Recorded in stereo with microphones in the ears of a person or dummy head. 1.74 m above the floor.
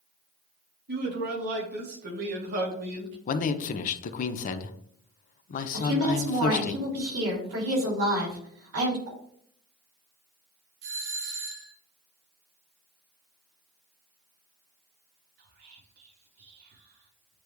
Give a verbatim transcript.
You would run like this to me and hug me. When they had finished, the queen said, My son, I am thirsty. A few minutes more and he will be here, for he is alive. I am...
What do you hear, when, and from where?
0.9 s a man speaking: 55° right (ahead or behind), 2.5 m
3.3 s a man speaking: 45° left (ahead or behind), 0.8 m
5.7 s a woman speaking: 60° right (ahead or behind), 3.5 m
9.1 s a pop: 55° right (ahead or behind), 3.5 m
10.8 s a doorbell: 80° right, 4 m
15.4 s whispering: 50° right (ahead or behind), 0.9 m